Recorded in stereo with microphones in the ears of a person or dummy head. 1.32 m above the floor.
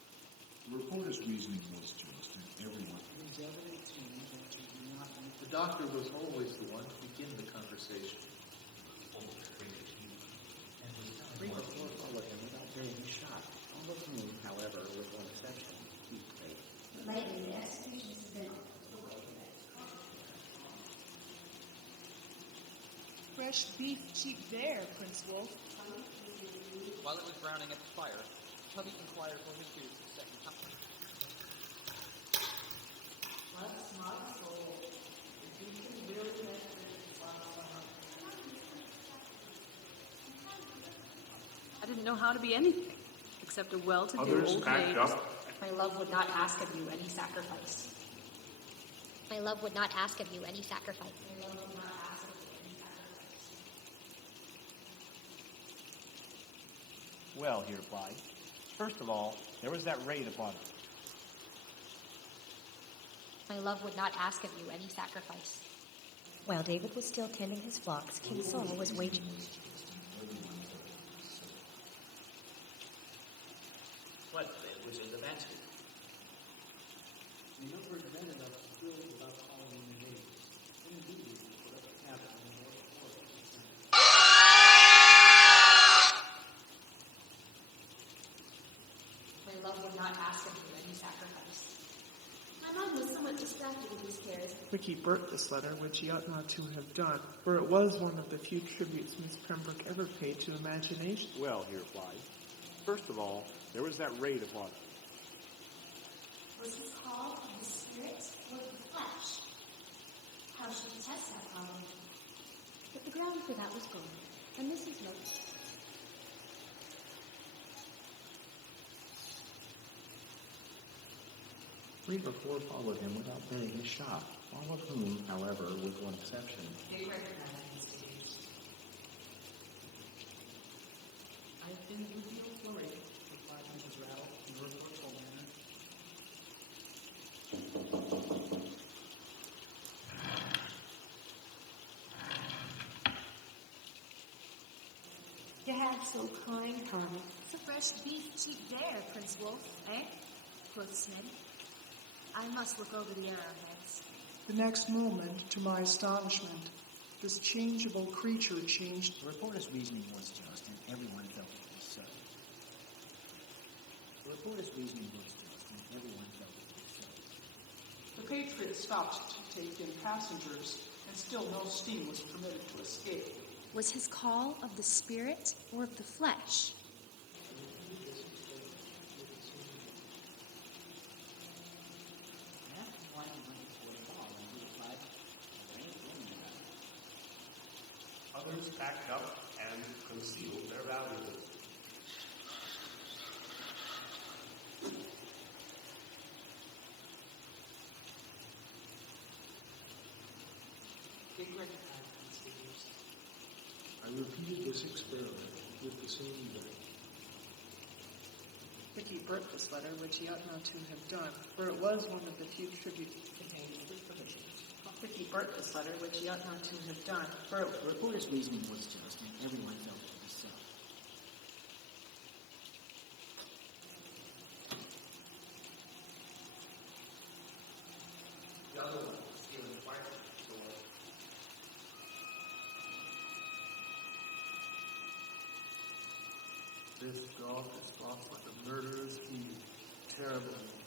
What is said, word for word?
The reporter's reasoning was just, and everyone... It is evident to me that you do not... The doctor was always the one to begin the conversation. Three or four followed him without hearing a shot, all of whom, however, with one exception, he prayed. But lately, the executions have been fresh beef cheap there, Prince Wolf. While it was browning at the fire, Tubby inquired for his food the second time. Bless my soul. If you can really make this I didn't know how to be anything, except a well-to-do Others old maid. My love would not ask of you any sacrifice. My love would not ask of you any sacrifice. My love would not ask of you any sacrifice. Well, he replied, first of all, there was that raid upon us. My love would not ask of you any sacrifice. While David was still tending his flocks, King Saul was waging. What then was in the basket? The number of men enough to kill without calling in the names. Indeed, whatever happened in the North Forest. My love would not ask of you any sacrifice. My mom was somewhat distracted with these cares. Ricky burnt this letter, which he ought not to have done, for it was one of the few tributes Miss Pembroke ever paid to imagination. Well, he replied, first of all, there was that raid upon us. Was this call of the spirit or the flesh? How should we test that problem? But the ground for that was gone, and Missus Notes. Three or four followed him without bearing a shot, all of whom, however, with one exception, they recognized his deeds. I've been Rubio Flurry, replied Missus Rattle in her reproachful manner. You have so kind-hearted. It's a fresh beef cheap there, Prince Wolf, eh? Quoth Smitty. I must look over the arrowheads. The next moment, to my astonishment, this changeable creature changed. The reporter's reasoning was just, and everyone felt it was so. The reporter's reasoning was just, and everyone felt it was so. The Patriot stopped to take in passengers, and still no steam was permitted to escape. Was his call of the spirit or of the flesh? Others packed up and concealed their valuables. I repeated this experiment with the same result. Ricky burnt this letter, which he ought not to have done, for it was one of the few tributes contained in this provision. Ricky burnt this letter, which he ought not to have done, for it, the reporter's reasoning was just, and everyone felt it was so. The other one was stealing twice the sword. This dog is fought like a murderer's eve, terrible.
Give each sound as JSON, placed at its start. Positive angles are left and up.
{"t": 0.7, "sound": "a man speaking", "side_deg": -25, "distance_m": 2.0}
{"t": 3.1, "sound": "a man speaking", "side_deg": -70, "distance_m": 2.5}
{"t": 5.4, "sound": "a man speaking", "side_deg": 20, "distance_m": 2.5}
{"t": 8.7, "sound": "a man speaking", "side_deg": -65, "distance_m": 6.0}
{"t": 11.4, "sound": "a man speaking", "side_deg": -50, "distance_m": 1.5}
{"t": 16.9, "sound": "a woman speaking", "side_deg": -80, "distance_m": 8.5}
{"t": 18.6, "sound": "a man speaking", "side_deg": -25, "distance_m": 8.5}
{"t": 23.4, "sound": "a woman speaking", "side_deg": -40, "distance_m": 0.8}
{"t": 25.7, "sound": "a woman speaking", "side_deg": -45, "distance_m": 9.0}
{"t": 27.0, "sound": "a man speaking", "side_deg": -35, "distance_m": 1.1}
{"t": 30.6, "sound": "typing on a keyboard", "side_deg": -35, "distance_m": 5.0}
{"t": 33.5, "sound": "a woman speaking", "side_deg": -30, "distance_m": 4.5}
{"t": 38.1, "sound": "a woman speaking", "side_deg": -20, "distance_m": 9.0}
{"t": 41.8, "sound": "a woman speaking", "side_deg": 70, "distance_m": 0.7}
{"t": 44.2, "sound": "a man speaking", "side_deg": -10, "distance_m": 2.5}
{"t": 45.6, "sound": "a woman speaking", "side_deg": 5, "distance_m": 2.5}
{"t": 49.3, "sound": "a woman speaking", "side_deg": 15, "distance_m": 0.7}
{"t": 51.2, "sound": "a woman speaking", "side_deg": -35, "distance_m": 6.5}
{"t": 57.4, "sound": "a man speaking", "side_deg": 20, "distance_m": 0.8}
{"t": 63.5, "sound": "a woman speaking", "side_deg": 0, "distance_m": 1.0}
{"t": 66.5, "sound": "a woman speaking", "side_deg": 20, "distance_m": 0.7}
{"t": 68.2, "sound": "a man speaking", "side_deg": -45, "distance_m": 5.0}
{"t": 74.3, "sound": "a man speaking", "side_deg": 40, "distance_m": 2.0}
{"t": 77.6, "sound": "a man speaking", "side_deg": 20, "distance_m": 2.5}
{"t": 83.9, "sound": "a scream", "side_deg": 0, "distance_m": 0.6}
{"t": 89.5, "sound": "a woman speaking", "side_deg": -30, "distance_m": 4.0}
{"t": 92.6, "sound": "a woman speaking", "side_deg": -65, "distance_m": 3.5}
{"t": 94.7, "sound": "a woman speaking", "side_deg": -45, "distance_m": 0.7}
{"t": 101.3, "sound": "a man speaking", "side_deg": 15, "distance_m": 0.6}
{"t": 106.6, "sound": "a woman speaking", "side_deg": -55, "distance_m": 8.0}
{"t": 112.9, "sound": "a woman speaking", "side_deg": -45, "distance_m": 0.9}
{"t": 115.2, "sound": "a squeak", "side_deg": 5, "distance_m": 2.5}
{"t": 122.1, "sound": "a man speaking", "side_deg": -35, "distance_m": 1.2}
{"t": 126.9, "sound": "a woman speaking", "side_deg": -85, "distance_m": 4.5}
{"t": 131.6, "sound": "a man speaking", "side_deg": -60, "distance_m": 1.8}
{"t": 137.5, "sound": "knocking", "side_deg": -65, "distance_m": 0.7}
{"t": 140.0, "sound": "a drawer", "side_deg": 50, "distance_m": 1.1}
{"t": 145.7, "sound": "a woman speaking", "side_deg": -45, "distance_m": 1.1}
{"t": 147.7, "sound": "a woman speaking", "side_deg": -85, "distance_m": 1.4}
{"t": 154.5, "sound": "a woman speaking", "side_deg": -50, "distance_m": 1.1}
{"t": 159.2, "sound": "a man speaking", "side_deg": 75, "distance_m": 1.0}
{"t": 164.2, "sound": "a man speaking", "side_deg": -60, "distance_m": 1.5}
{"t": 168.2, "sound": "a woman speaking", "side_deg": 15, "distance_m": 2.5}
{"t": 173.7, "sound": "a woman speaking", "side_deg": 50, "distance_m": 0.5}
{"t": 177.4, "sound": "a man speaking", "side_deg": -30, "distance_m": 3.0}
{"t": 182.7, "sound": "a man speaking", "side_deg": -40, "distance_m": 2.5}
{"t": 188.3, "sound": "a man speaking", "side_deg": -40, "distance_m": 3.5}
{"t": 191.8, "sound": "a squeak", "side_deg": -75, "distance_m": 6.0}
{"t": 194.8, "sound": "a whoosh", "side_deg": -70, "distance_m": 2.0}
{"t": 201.4, "sound": "a woman speaking", "side_deg": 20, "distance_m": 4.5}
{"t": 204.0, "sound": "a man speaking", "side_deg": -80, "distance_m": 1.8}
{"t": 209.0, "sound": "a woman speaking", "side_deg": -45, "distance_m": 1.2}
{"t": 213.3, "sound": "a man speaking", "side_deg": -50, "distance_m": 2.5}
{"t": 215.0, "sound": "a woman speaking", "side_deg": 5, "distance_m": 3.0}
{"t": 217.8, "sound": "a man speaking", "side_deg": -80, "distance_m": 1.6}
{"t": 223.4, "sound": "a microwave", "side_deg": -80, "distance_m": 0.9}
{"t": 228.7, "sound": "a man speaking", "side_deg": -30, "distance_m": 7.0}
{"t": 231.9, "sound": "a violin", "side_deg": 15, "distance_m": 4.5}
{"t": 237.0, "sound": "a man speaking", "side_deg": -80, "distance_m": 2.0}